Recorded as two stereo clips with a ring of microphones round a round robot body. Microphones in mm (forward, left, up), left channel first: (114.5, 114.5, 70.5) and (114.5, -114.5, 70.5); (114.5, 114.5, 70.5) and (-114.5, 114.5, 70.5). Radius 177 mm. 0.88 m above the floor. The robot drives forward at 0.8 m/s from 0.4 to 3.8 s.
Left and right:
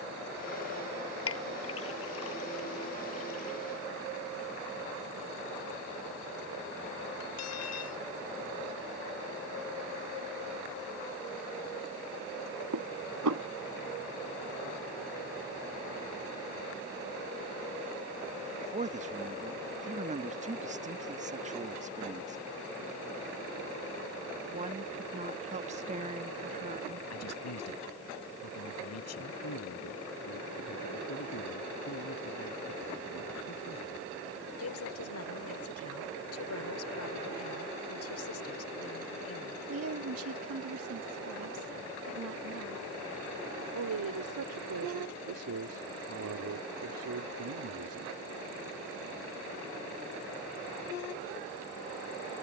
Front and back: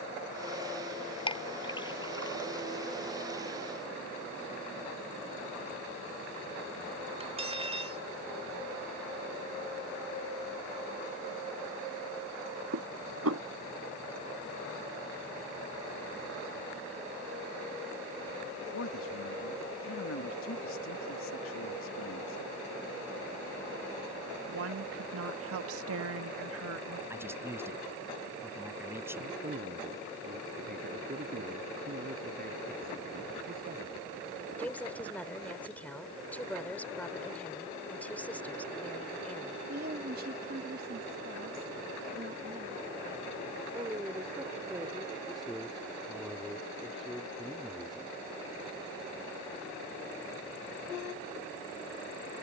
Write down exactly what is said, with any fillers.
Before this remember, he remembers two distinctly sexual experiences. One could not help staring at her. I just used it. Hoping I could make some food. James left his mother, Nancy Kell, two brothers, Robert and Henry, and two sisters, Mary and Anne. Maybe when she found her some flowers, not now. Only it was such pleasure. This is, however, also the only reason.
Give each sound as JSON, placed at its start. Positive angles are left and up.
{"t": 1.3, "sound": "a clink", "azimuth_deg": 70}
{"t": 7.2, "sound": "cutlery clinking", "azimuth_deg": 115}
{"t": 12.7, "sound": "dishes clattering", "azimuth_deg": -130}
{"t": 18.6, "sound": "a man speaking", "azimuth_deg": -30}
{"t": 24.5, "sound": "a woman speaking", "azimuth_deg": -155}
{"t": 27.1, "sound": "a man speaking", "azimuth_deg": 100}
{"t": 29.2, "sound": "a man speaking", "azimuth_deg": 130}
{"t": 34.6, "sound": "a woman speaking", "azimuth_deg": 85}
{"t": 39.7, "sound": "a woman speaking", "azimuth_deg": -120}
{"t": 43.7, "sound": "a woman speaking", "azimuth_deg": -100}
{"t": 45.2, "sound": "a man speaking", "azimuth_deg": -90}